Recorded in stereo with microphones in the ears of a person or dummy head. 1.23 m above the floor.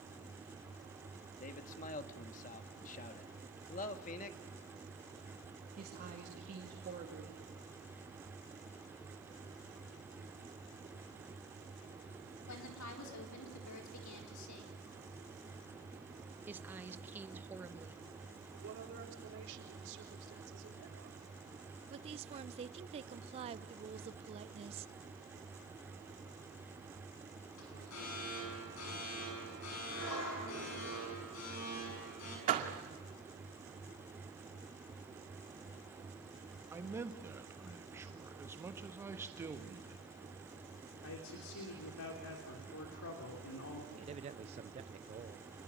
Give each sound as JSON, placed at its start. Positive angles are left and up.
{"t": 1.4, "sound": "a man speaking", "side_deg": 35, "distance_m": 1.7}
{"t": 5.8, "sound": "a woman speaking", "side_deg": -45, "distance_m": 2.5}
{"t": 12.5, "sound": "a woman speaking", "side_deg": 85, "distance_m": 4.0}
{"t": 16.5, "sound": "a woman speaking", "side_deg": -15, "distance_m": 1.4}
{"t": 18.5, "sound": "a woman speaking", "side_deg": -65, "distance_m": 4.0}
{"t": 21.9, "sound": "a woman speaking", "side_deg": -35, "distance_m": 0.7}
{"t": 27.6, "sound": "an alarm", "side_deg": 85, "distance_m": 7.0}
{"t": 32.5, "sound": "a door slam", "side_deg": -45, "distance_m": 2.0}
{"t": 36.7, "sound": "a man speaking", "side_deg": -15, "distance_m": 1.4}
{"t": 41.0, "sound": "a man speaking", "side_deg": 75, "distance_m": 2.5}
{"t": 43.9, "sound": "a man speaking", "side_deg": -30, "distance_m": 0.6}